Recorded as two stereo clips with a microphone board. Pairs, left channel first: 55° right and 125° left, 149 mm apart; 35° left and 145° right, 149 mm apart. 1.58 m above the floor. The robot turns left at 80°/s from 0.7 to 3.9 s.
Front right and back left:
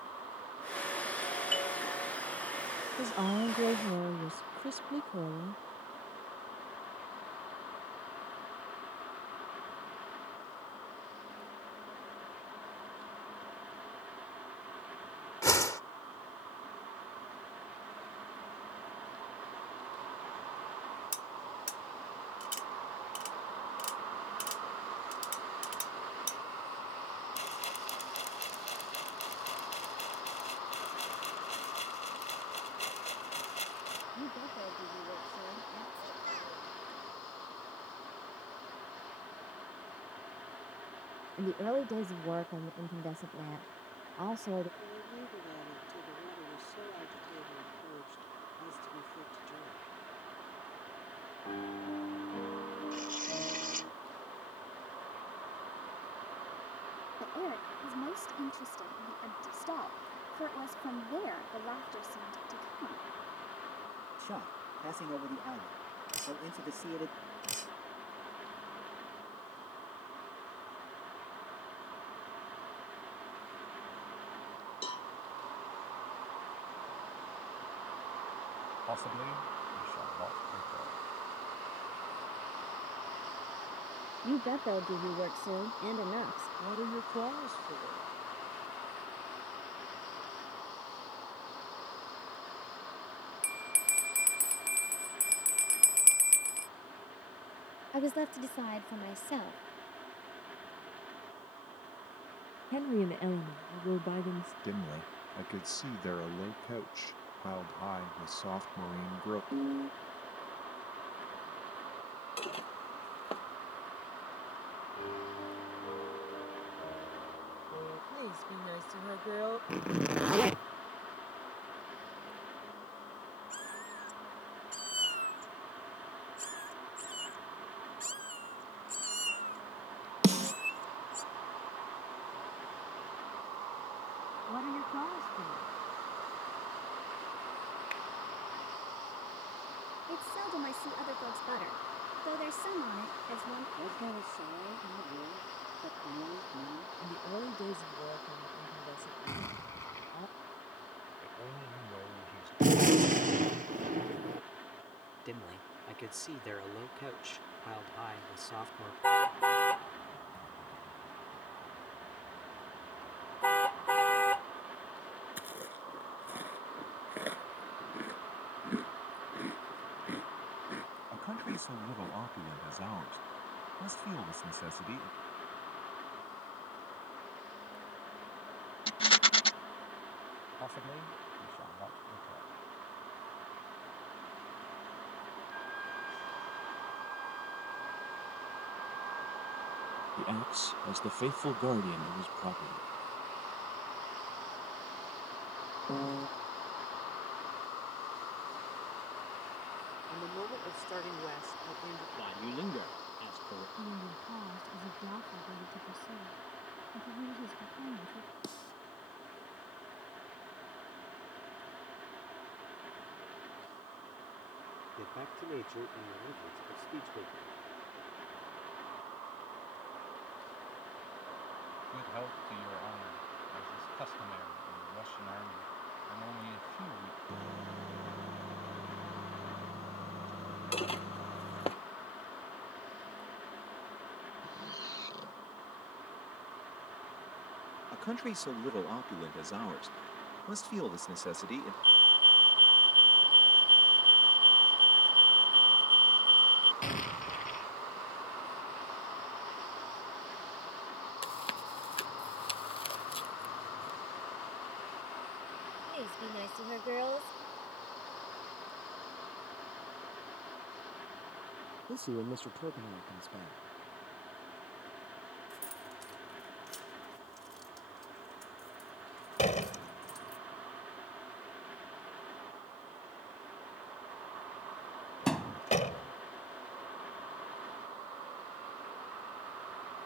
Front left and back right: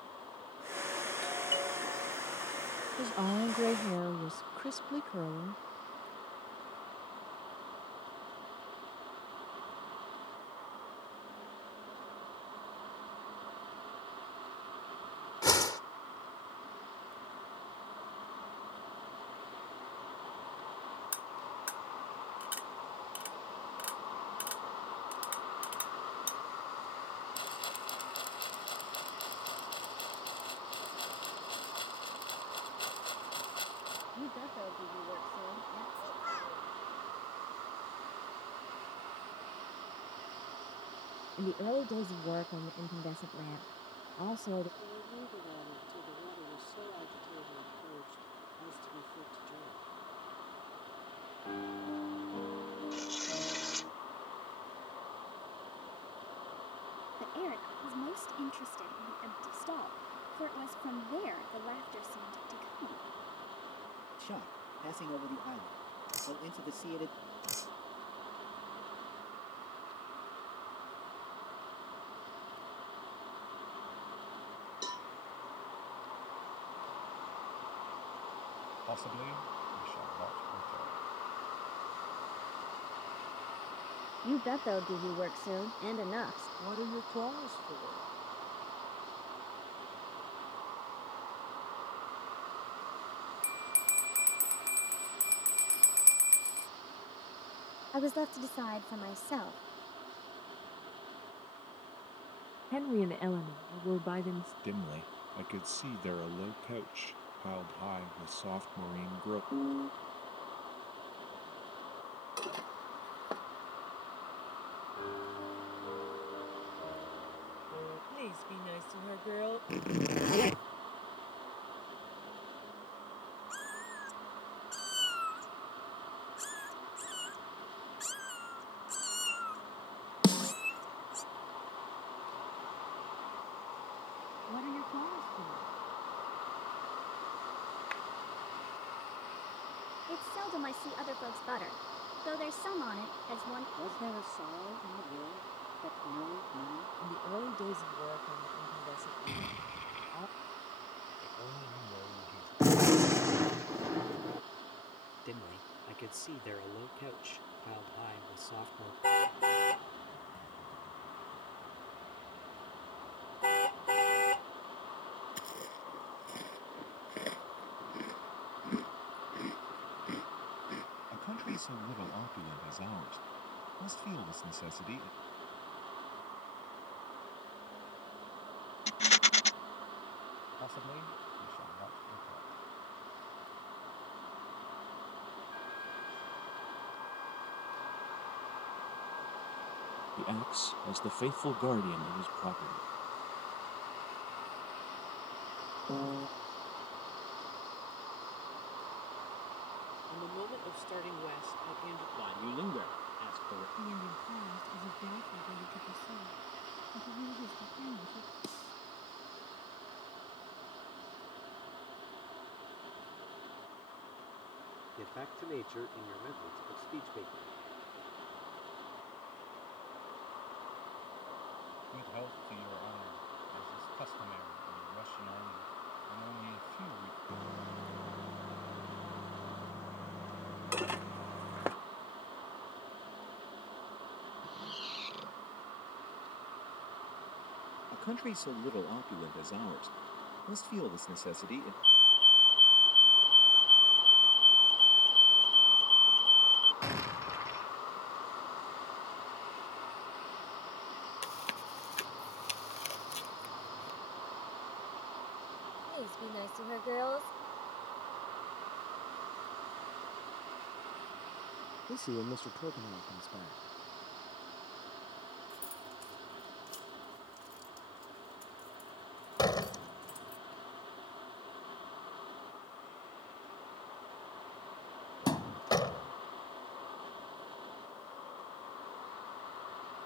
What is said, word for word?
His iron grey hair was crisply curling. In the early days of work on the incandescent lamp, I saw that there were wave about it till the water was so agitated and forged as to be fit to drink. But Eric was most interested in the empty stall, for it was from there the laughter seemed to come. Shot, passing over the island, so into the sea at a... Possibly, we shall not return. You bet they'll give you work soon, and enough. What are your claws for? I was left to decide for myself. Henry and Eleanor were by them. Dimly, I could see there a low couch, piled high with soft marine growth. Please be nice to her, girl. What are your claws for? It's seldom I see other folks' butter, though there's some on it as one. Was there a sigh in the world that really grew? In the early days of work on the incandescent lamp, dimly, I could see there a low coach piled high with soft marble. So little opulent as ours must feel this necessity. Possibly, we shall not return. He acts as the faithful guardian of his property. Starting west, I aimed at... Why do you linger? Asked the... The Indian paused as if doubtful whether to pursue, and to read his companionship. Get back to nature in the language of speech making. Eat out to your honor, as is customary in the Russian army, and only a few weeks. A country so little opulent as ours must feel this necessity in Please be nice to her, girls. We'll see when Mister Torpenhow comes back.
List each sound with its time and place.
1.2 s a doorbell: 50° right; by 2.1 s 120° right
3.0 s a woman speaking: 170° right; by 5.6 s 120° left
15.4 s a whoosh: 5° right
21.1 s cutlery clinking: 135° left
27.4 s a rattle: 20° right
34.1 s a woman speaking: 50° right
36.0 s a child speaking: 105° left
41.4 s a woman speaking: 55° left
44.8 s a woman speaking: 15° right
51.5 s a piano: 15° right
52.9 s tearing paper: 125° left
57.2 s a woman speaking: 5° left
64.2 s a man speaking: 55° left
66.1 s dripping: 145° left
74.8 s a cowbell: 95° right
78.9 s a man speaking: 50° left
84.2 s a woman speaking: 115° left
86.6 s a woman speaking: 165° left
93.4 s a bell: 80° right
97.9 s a woman speaking: 30° right
102.7 s a woman speaking: 50° right
104.6 s a man speaking: 115° right
109.5 s a piano: 145° left
112.4 s dishes clattering: 90° right
115.0 s a piano: 15° right
118.1 s a woman speaking: 60° left
119.7 s a zipper: 45° left
123.5 s a cat meowing: 125° left
130.2 s a snare drum: 90° left
134.5 s a woman speaking: 30° left
137.9 s a clap: 50° right
140.1 s a woman speaking: 115° left
143.8 s a woman speaking: 125° left
147.0 s a woman speaking: 35° right
149.3 s an explosion: 15° left
151.2 s a man speaking: 30° left
152.6 s a gunshot: 145° left
155.2 s a man speaking: 30° left
159.0 s a car horn: 20° left
165.4 s chewing: 50° left
171.1 s a man speaking: 50° left
178.9 s a rattle: 5° right
180.6 s a man speaking: 20° left
185.5 s a trumpet: 35° left
190.2 s a man speaking: 80° left
195.9 s a piano: 100° right
200.1 s a woman speaking: 15° left
202.2 s a man speaking: 95° right
203.8 s a woman speaking: 65° left
208.4 s a snare drum: straight ahead
215.0 s a man speaking: 115° left
221.9 s a man speaking: 30° left
227.3 s a microwave: 105° left
230.7 s dishes clattering: 75° right
234.4 s a squeak: 55° right
237.9 s a man speaking: 35° left
241.8 s a fire alarm: 55° left
246.8 s an explosion: 75° right
251.2 s chewing: 5° right
255.9 s a woman speaking: 95° left
261.9 s a man speaking: 85° left
265.5 s keys jangling: 30° left
269.4 s a door slam: 25° right
275.3 s a thud: 25° left